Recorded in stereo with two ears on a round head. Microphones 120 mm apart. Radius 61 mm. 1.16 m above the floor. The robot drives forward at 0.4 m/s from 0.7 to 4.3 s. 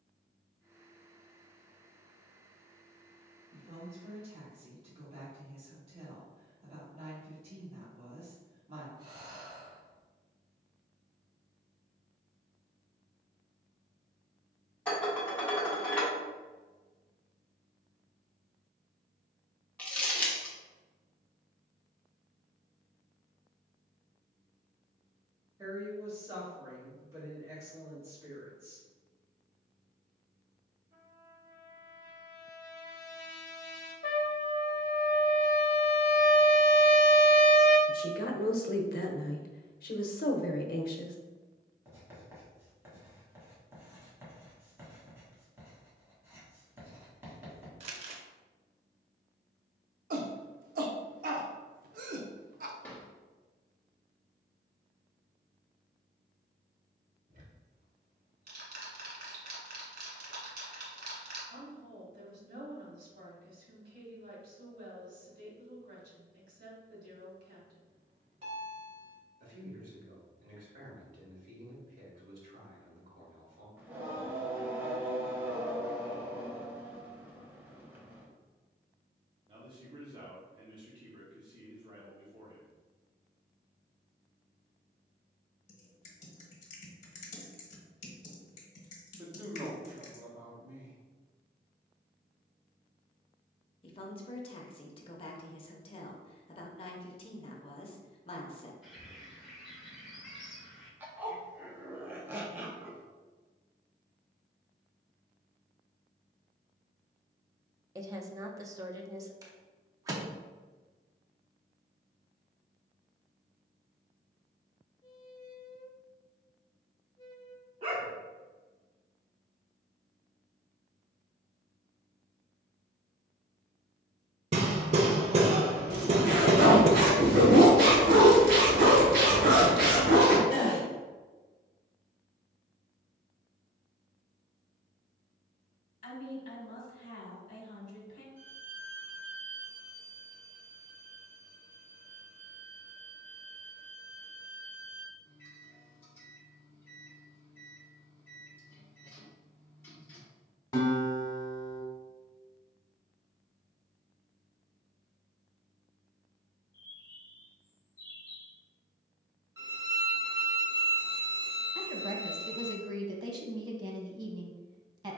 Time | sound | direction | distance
3.5 | a woman speaking | 55° right (ahead or behind) | 1.0 m
9.0 | breathing | 30° right (ahead or behind) | 0.8 m
14.8 | dishes clattering | 10° left (ahead or behind) | 1.8 m
19.8 | crumpling | 10° left (ahead or behind) | 1.0 m
25.6 | a woman speaking | 25° right (ahead or behind) | 1.9 m
30.9 | a trumpet | 25° right (ahead or behind) | 1.7 m
34.0 | a trumpet | 75° left (ahead or behind) | 0.6 m
37.9 | a woman speaking | 75° left (ahead or behind) | 0.8 m
41.9 | writing | 20° right (ahead or behind) | 1.6 m
47.8 | crumpling | 45° right (ahead or behind) | 0.6 m
50.1 | a shout | 75° right (ahead or behind) | 0.6 m
52.8 | a drawer | 15° left (ahead or behind) | 1.2 m
57.3 | ticking | 65° right (ahead or behind) | 1.4 m
61.5 | a woman speaking | 75° right (ahead or behind) | 1.9 m
67.9 | a bell | 50° right (ahead or behind) | 1.7 m
69.4 | a man speaking | 65° right (ahead or behind) | 1.8 m
73.8 | singing | 15° right (ahead or behind) | 0.8 m
79.5 | a man speaking | 35° right (ahead or behind) | 0.9 m
85.7 | typing on a keyboard | 60° left (ahead or behind) | 1.0 m
89.2 | a man speaking | 15° right (ahead or behind) | 1.4 m
93.8 | a woman speaking | 40° left (ahead or behind) | 0.8 m
98.8 | a bird | 5° right (ahead or behind) | 1.8 m
101.0 | a zipper | 15° right (ahead or behind) | 0.7 m
108.0 | a woman speaking | 25° right (ahead or behind) | 0.6 m
109.4 | a rattle | 25° right (ahead or behind) | 0.7 m
115.0 | a squeak | 30° left (ahead or behind) | 0.5 m
117.8 | a dog barking | 40° right (ahead or behind) | 0.7 m
124.5 | hammering | 50° right (ahead or behind) | 0.6 m
125.9 | a zipper | 85° right | 1.9 m
130.5 | a gasp | 30° left (ahead or behind) | 1.5 m
136.0 | a woman speaking | 55° left (ahead or behind) | 1.1 m
138.4 | a violin | 15° right (ahead or behind) | 1.8 m
145.2 | a microwave | 15° left (ahead or behind) | 1.3 m
150.7 | a guitar | 30° left (ahead or behind) | 1.2 m
156.7 | a bird | 20° left (ahead or behind) | 1.9 m
159.6 | a violin | 25° right (ahead or behind) | 1.0 m
161.8 | a woman speaking | 30° right (ahead or behind) | 0.7 m